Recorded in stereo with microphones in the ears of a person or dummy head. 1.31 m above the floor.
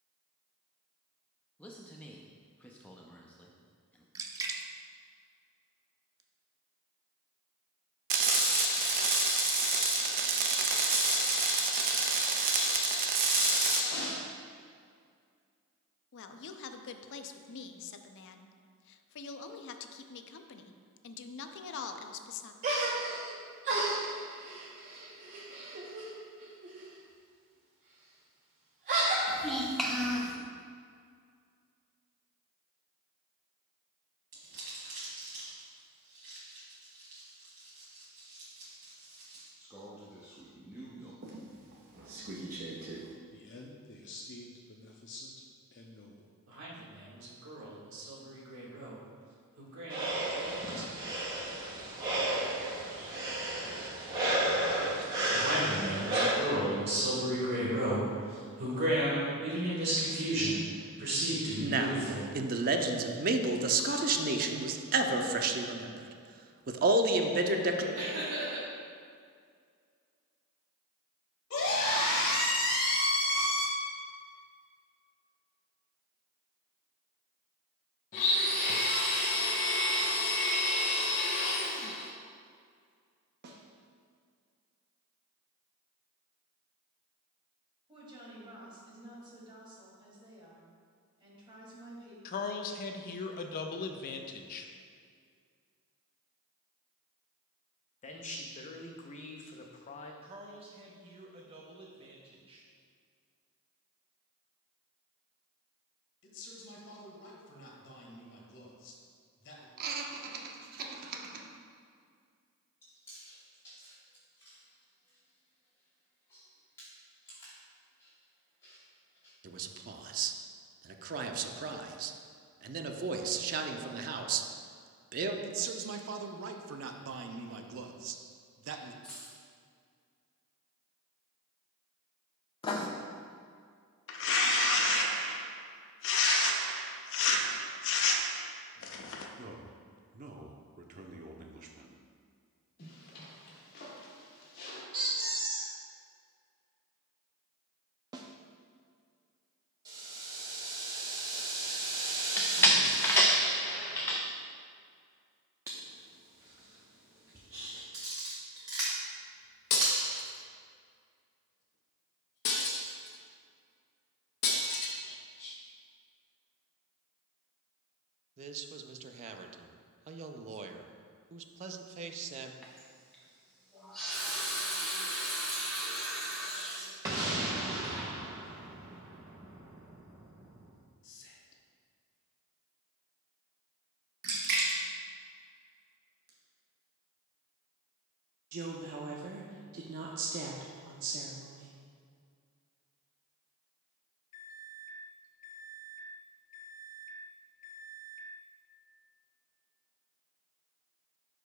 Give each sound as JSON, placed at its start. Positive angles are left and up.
{"t": 1.6, "sound": "a man speaking", "side_deg": 10, "distance_m": 0.5}
{"t": 4.2, "sound": "a splash", "side_deg": -15, "distance_m": 0.6}
{"t": 8.1, "sound": "frying", "side_deg": -45, "distance_m": 0.6}
{"t": 13.9, "sound": "a snare drum", "side_deg": 20, "distance_m": 1.7}
{"t": 16.1, "sound": "a woman speaking", "side_deg": 70, "distance_m": 0.5}
{"t": 22.6, "sound": "a gasp", "side_deg": -30, "distance_m": 0.8}
{"t": 29.3, "sound": "a child speaking", "side_deg": 0, "distance_m": 1.1}
{"t": 34.3, "sound": "crumpling", "side_deg": -45, "distance_m": 1.6}
{"t": 39.6, "sound": "a man speaking", "side_deg": -10, "distance_m": 0.8}
{"t": 41.2, "sound": "a squeak", "side_deg": -45, "distance_m": 0.9}
{"t": 43.3, "sound": "a man speaking", "side_deg": 55, "distance_m": 0.6}
{"t": 46.5, "sound": "a man speaking", "side_deg": -75, "distance_m": 1.8}
{"t": 49.9, "sound": "breathing", "side_deg": -20, "distance_m": 1.1}
{"t": 55.3, "sound": "a man speaking", "side_deg": -50, "distance_m": 1.6}
{"t": 61.6, "sound": "a man speaking", "side_deg": -45, "distance_m": 0.6}
{"t": 68.0, "sound": "laughter", "side_deg": -75, "distance_m": 1.5}
{"t": 71.5, "sound": "a scream", "side_deg": 75, "distance_m": 1.8}
{"t": 78.1, "sound": "a blender", "side_deg": 40, "distance_m": 0.6}
{"t": 83.4, "sound": "a snare drum", "side_deg": -55, "distance_m": 0.8}
{"t": 87.9, "sound": "a woman speaking", "side_deg": -25, "distance_m": 2.5}
{"t": 92.2, "sound": "a man speaking", "side_deg": 50, "distance_m": 0.6}
{"t": 98.0, "sound": "a man speaking", "side_deg": 35, "distance_m": 0.7}
{"t": 100.2, "sound": "a man speaking", "side_deg": -30, "distance_m": 1.0}
{"t": 106.2, "sound": "a man speaking", "side_deg": 65, "distance_m": 1.8}
{"t": 109.8, "sound": "laughter", "side_deg": -55, "distance_m": 1.1}
{"t": 112.8, "sound": "chewing", "side_deg": 20, "distance_m": 2.5}
{"t": 119.4, "sound": "a man speaking", "side_deg": -45, "distance_m": 0.6}
{"t": 125.4, "sound": "a man speaking", "side_deg": -65, "distance_m": 0.6}
{"t": 129.0, "sound": "a dropped coin", "side_deg": 5, "distance_m": 0.6}
{"t": 132.6, "sound": "writing", "side_deg": 25, "distance_m": 0.6}
{"t": 134.1, "sound": "tearing paper", "side_deg": 70, "distance_m": 0.7}
{"t": 139.4, "sound": "a man speaking", "side_deg": -40, "distance_m": 0.7}
{"t": 142.8, "sound": "a zipper", "side_deg": 55, "distance_m": 1.7}
{"t": 144.9, "sound": "a squeak", "side_deg": -25, "distance_m": 0.8}
{"t": 148.1, "sound": "a snare drum", "side_deg": -20, "distance_m": 0.5}
{"t": 149.8, "sound": "boiling", "side_deg": -20, "distance_m": 1.6}
{"t": 152.4, "sound": "a door slam", "side_deg": 15, "distance_m": 0.7}
{"t": 155.7, "sound": "writing", "side_deg": -15, "distance_m": 0.8}
{"t": 157.9, "sound": "a camera shutter", "side_deg": -15, "distance_m": 0.8}
{"t": 159.7, "sound": "breaking glass", "side_deg": 55, "distance_m": 0.9}
{"t": 165.0, "sound": "whispering", "side_deg": 55, "distance_m": 1.9}
{"t": 168.4, "sound": "a man speaking", "side_deg": -40, "distance_m": 0.5}
{"t": 172.6, "sound": "a running tap", "side_deg": 5, "distance_m": 0.9}
{"t": 177.1, "sound": "an explosion", "side_deg": -15, "distance_m": 0.6}
{"t": 181.0, "sound": "whispering", "side_deg": 65, "distance_m": 0.7}
{"t": 184.2, "sound": "a splash", "side_deg": -55, "distance_m": 1.2}
{"t": 188.5, "sound": "a woman speaking", "side_deg": -45, "distance_m": 0.6}
{"t": 194.3, "sound": "a microwave", "side_deg": 45, "distance_m": 0.9}